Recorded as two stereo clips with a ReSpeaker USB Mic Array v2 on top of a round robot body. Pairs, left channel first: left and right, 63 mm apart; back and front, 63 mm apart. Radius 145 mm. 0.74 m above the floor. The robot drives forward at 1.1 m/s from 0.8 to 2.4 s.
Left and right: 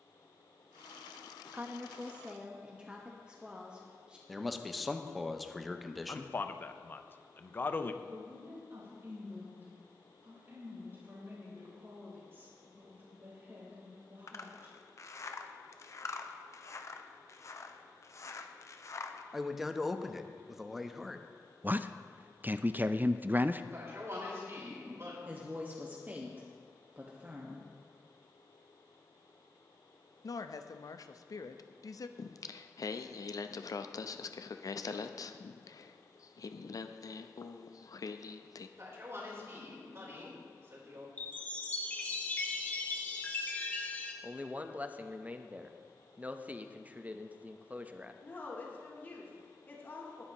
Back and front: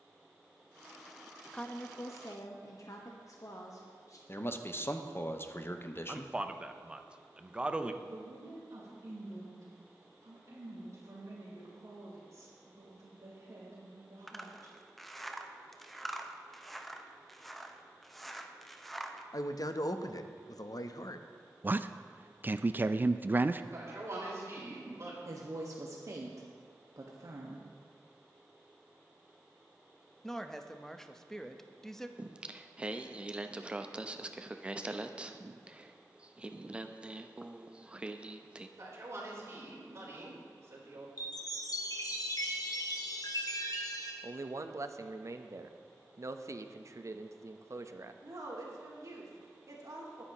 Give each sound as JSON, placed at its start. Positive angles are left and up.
{"t": 1.5, "sound": "a woman speaking", "azimuth_deg": -110, "distance_m": 0.8}
{"t": 4.3, "sound": "a man speaking", "azimuth_deg": 180, "distance_m": 1.1}
{"t": 6.1, "sound": "a man speaking", "azimuth_deg": 65, "distance_m": 0.9}
{"t": 8.0, "sound": "a woman speaking", "azimuth_deg": -35, "distance_m": 3.5}
{"t": 14.3, "sound": "a zipper", "azimuth_deg": 95, "distance_m": 1.1}
{"t": 19.3, "sound": "a man speaking", "azimuth_deg": -175, "distance_m": 0.9}
{"t": 21.6, "sound": "a man speaking", "azimuth_deg": -40, "distance_m": 0.5}
{"t": 23.7, "sound": "a man speaking", "azimuth_deg": -40, "distance_m": 4.0}
{"t": 25.2, "sound": "a woman speaking", "azimuth_deg": -30, "distance_m": 1.4}
{"t": 30.2, "sound": "a woman speaking", "azimuth_deg": 95, "distance_m": 0.9}
{"t": 32.2, "sound": "singing", "azimuth_deg": 75, "distance_m": 0.7}
{"t": 38.8, "sound": "a man speaking", "azimuth_deg": -40, "distance_m": 3.5}
{"t": 41.2, "sound": "a chime", "azimuth_deg": 155, "distance_m": 1.5}
{"t": 44.2, "sound": "a man speaking", "azimuth_deg": -25, "distance_m": 0.9}
{"t": 48.2, "sound": "a woman speaking", "azimuth_deg": 30, "distance_m": 3.0}